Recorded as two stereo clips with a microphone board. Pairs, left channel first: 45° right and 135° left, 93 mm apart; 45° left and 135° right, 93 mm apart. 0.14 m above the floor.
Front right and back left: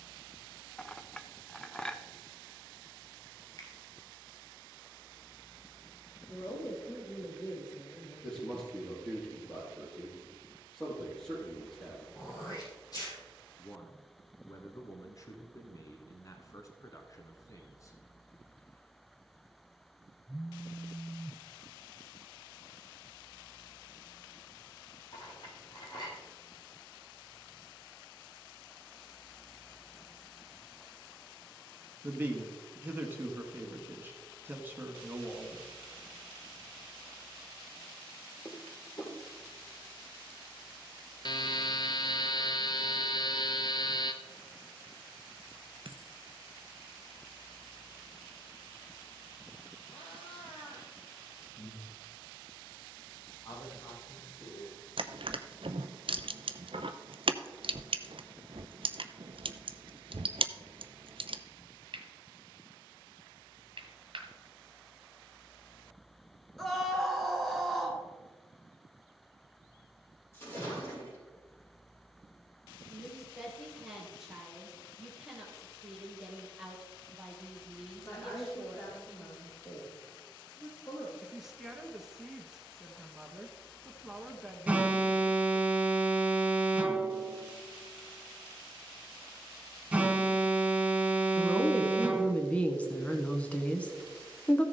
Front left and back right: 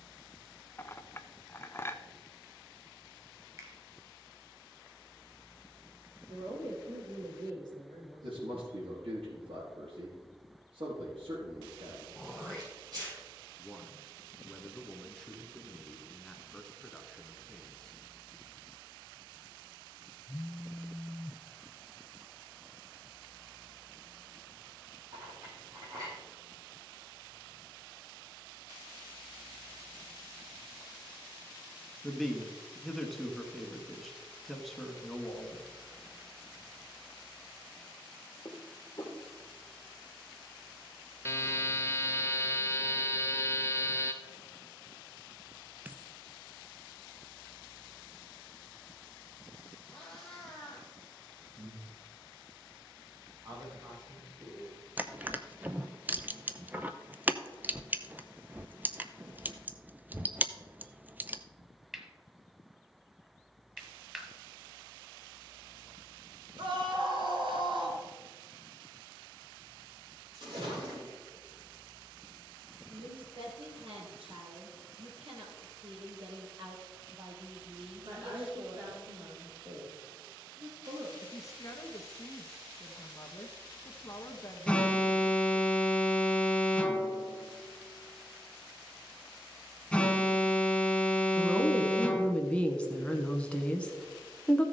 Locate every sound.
0.8 s a clink: 30° left, 0.7 m
3.6 s a finger snap: 80° right, 2.5 m
6.3 s a woman speaking: 95° right, 5 m
8.2 s a man speaking: 120° right, 4.5 m
12.2 s throat clearing: 90° right, 5 m
13.6 s a man speaking: 35° right, 1.2 m
20.3 s a phone buzzing: 40° left, 0.6 m
25.1 s a clink: 85° right, 4.5 m
32.0 s a man speaking: 130° left, 1.4 m
38.5 s dishes clattering: straight ahead, 2.5 m
41.2 s a buzzer: 15° right, 0.8 m
45.9 s a dropped coin: 155° left, 0.8 m
49.9 s a cat meowing: 40° right, 3 m
51.6 s breathing: 65° right, 5 m
53.4 s a man speaking: 90° right, 5 m
55.0 s crushing: 155° left, 0.6 m
61.9 s cutlery clinking: 140° left, 1.6 m
66.6 s a scream: 130° right, 2.5 m
70.3 s a splash: 105° right, 5.5 m
72.9 s a woman speaking: 140° right, 3.5 m
78.0 s a woman speaking: 110° right, 5 m
81.2 s a woman speaking: 50° left, 1.2 m
84.7 s an alarm: 100° left, 0.8 m
91.4 s a woman speaking: straight ahead, 1.3 m